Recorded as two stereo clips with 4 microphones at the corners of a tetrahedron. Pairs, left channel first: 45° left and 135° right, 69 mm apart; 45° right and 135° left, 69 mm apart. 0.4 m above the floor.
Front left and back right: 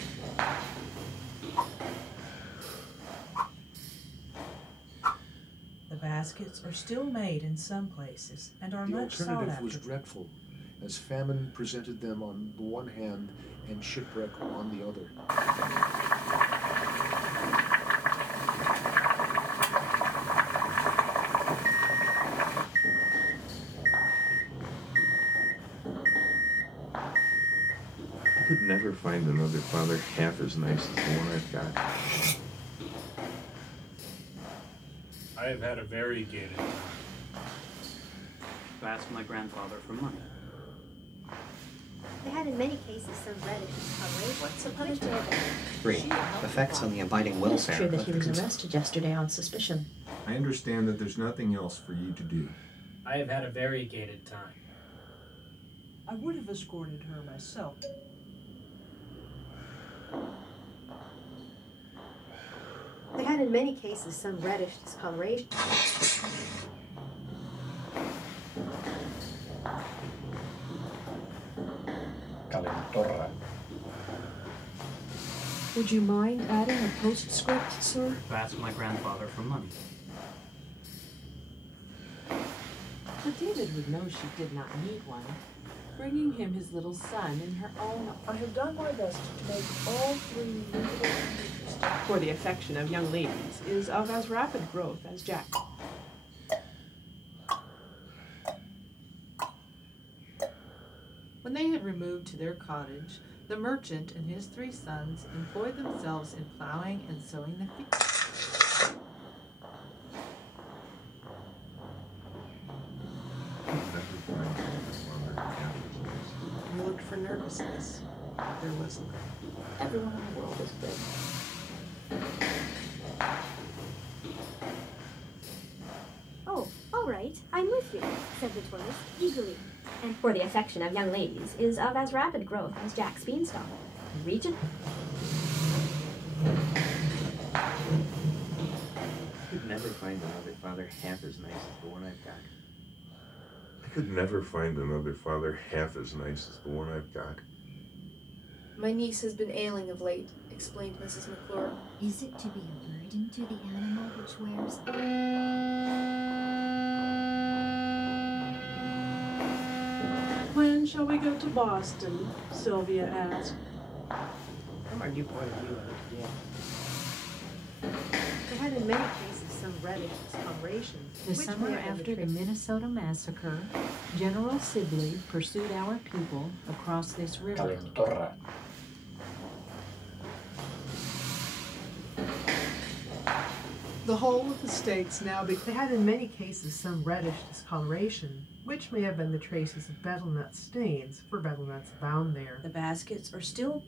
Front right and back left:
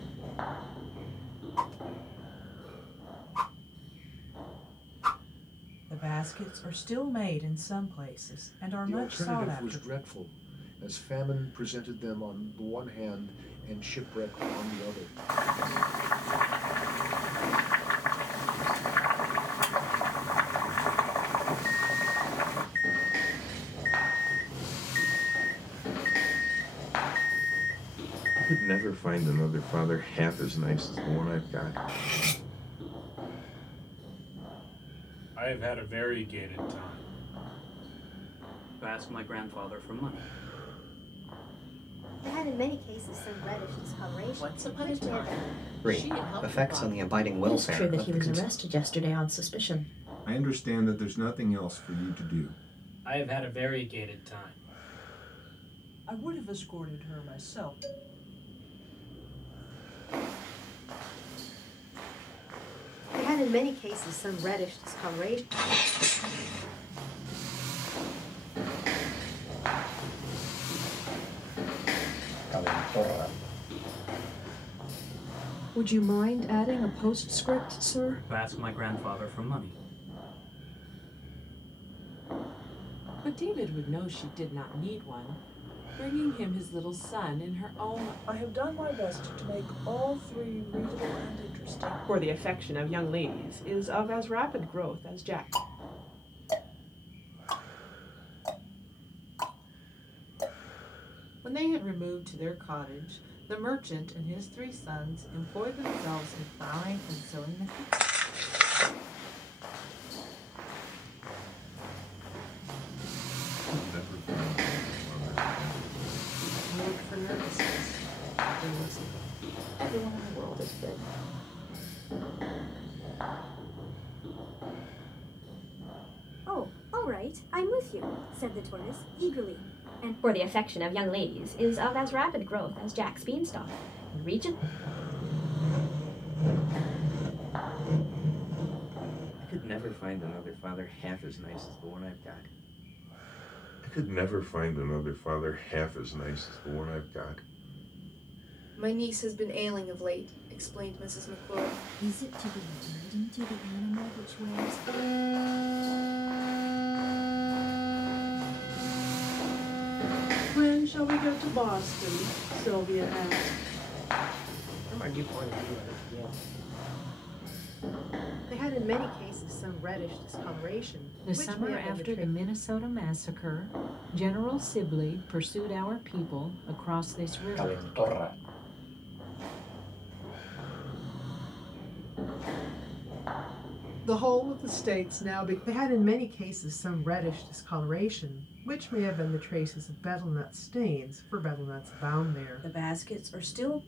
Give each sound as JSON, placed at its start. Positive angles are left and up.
{"t": 1.6, "sound": "a whoosh", "azimuth_deg": 40, "distance_m": 0.8}
{"t": 5.9, "sound": "a woman speaking", "azimuth_deg": 10, "distance_m": 1.7}
{"t": 8.9, "sound": "a man speaking", "azimuth_deg": 125, "distance_m": 0.8}
{"t": 15.3, "sound": "boiling", "azimuth_deg": -10, "distance_m": 1.3}
{"t": 21.6, "sound": "an alarm clock", "azimuth_deg": -90, "distance_m": 1.0}
{"t": 28.4, "sound": "a man speaking", "azimuth_deg": -175, "distance_m": 0.8}
{"t": 31.9, "sound": "cutlery clinking", "azimuth_deg": 30, "distance_m": 1.1}
{"t": 35.4, "sound": "a man speaking", "azimuth_deg": 5, "distance_m": 1.8}
{"t": 38.8, "sound": "a man speaking", "azimuth_deg": 175, "distance_m": 0.8}
{"t": 42.2, "sound": "a woman speaking", "azimuth_deg": -55, "distance_m": 1.1}
{"t": 44.4, "sound": "a woman speaking", "azimuth_deg": 15, "distance_m": 1.7}
{"t": 45.8, "sound": "a man speaking", "azimuth_deg": 135, "distance_m": 0.8}
{"t": 47.4, "sound": "a woman speaking", "azimuth_deg": -75, "distance_m": 0.9}
{"t": 50.3, "sound": "a man speaking", "azimuth_deg": 5, "distance_m": 2.0}
{"t": 53.0, "sound": "a man speaking", "azimuth_deg": 25, "distance_m": 1.7}
{"t": 56.1, "sound": "a woman speaking", "azimuth_deg": 75, "distance_m": 1.4}
{"t": 57.8, "sound": "a man speaking", "azimuth_deg": 85, "distance_m": 1.9}
{"t": 63.2, "sound": "a woman speaking", "azimuth_deg": 45, "distance_m": 1.1}
{"t": 65.5, "sound": "a sneeze", "azimuth_deg": 30, "distance_m": 1.4}
{"t": 72.5, "sound": "a man speaking", "azimuth_deg": -15, "distance_m": 1.5}
{"t": 75.8, "sound": "a woman speaking", "azimuth_deg": 5, "distance_m": 0.9}
{"t": 78.3, "sound": "a man speaking", "azimuth_deg": 175, "distance_m": 1.6}
{"t": 83.2, "sound": "a woman speaking", "azimuth_deg": -110, "distance_m": 1.0}
{"t": 88.3, "sound": "a woman speaking", "azimuth_deg": 90, "distance_m": 1.4}
{"t": 92.1, "sound": "a woman speaking", "azimuth_deg": 155, "distance_m": 0.8}
{"t": 95.5, "sound": "ticking", "azimuth_deg": -10, "distance_m": 1.0}
{"t": 101.4, "sound": "a woman speaking", "azimuth_deg": 130, "distance_m": 0.9}
{"t": 107.9, "sound": "tearing paper", "azimuth_deg": 65, "distance_m": 0.6}
{"t": 113.6, "sound": "a man speaking", "azimuth_deg": 60, "distance_m": 1.4}
{"t": 116.7, "sound": "a woman speaking", "azimuth_deg": -40, "distance_m": 1.0}
{"t": 119.8, "sound": "a woman speaking", "azimuth_deg": -175, "distance_m": 1.0}
{"t": 126.5, "sound": "a woman speaking", "azimuth_deg": 160, "distance_m": 1.0}
{"t": 130.2, "sound": "a woman speaking", "azimuth_deg": 70, "distance_m": 1.0}
{"t": 134.6, "sound": "sawing", "azimuth_deg": 175, "distance_m": 1.4}
{"t": 139.4, "sound": "a man speaking", "azimuth_deg": -110, "distance_m": 0.8}
{"t": 143.8, "sound": "a man speaking", "azimuth_deg": 15, "distance_m": 1.4}
{"t": 148.8, "sound": "a woman speaking", "azimuth_deg": 90, "distance_m": 1.6}
{"t": 152.0, "sound": "a woman speaking", "azimuth_deg": 115, "distance_m": 1.3}
{"t": 154.9, "sound": "a violin", "azimuth_deg": -25, "distance_m": 1.0}
{"t": 160.5, "sound": "a woman speaking", "azimuth_deg": -45, "distance_m": 1.5}
{"t": 164.9, "sound": "a man speaking", "azimuth_deg": 160, "distance_m": 0.9}
{"t": 168.5, "sound": "a woman speaking", "azimuth_deg": 175, "distance_m": 0.8}
{"t": 171.2, "sound": "a woman speaking", "azimuth_deg": 180, "distance_m": 0.8}
{"t": 177.6, "sound": "a man speaking", "azimuth_deg": -45, "distance_m": 1.1}
{"t": 184.1, "sound": "a woman speaking", "azimuth_deg": 145, "distance_m": 0.8}
{"t": 185.7, "sound": "a woman speaking", "azimuth_deg": 90, "distance_m": 1.9}
{"t": 192.6, "sound": "a woman speaking", "azimuth_deg": -35, "distance_m": 1.1}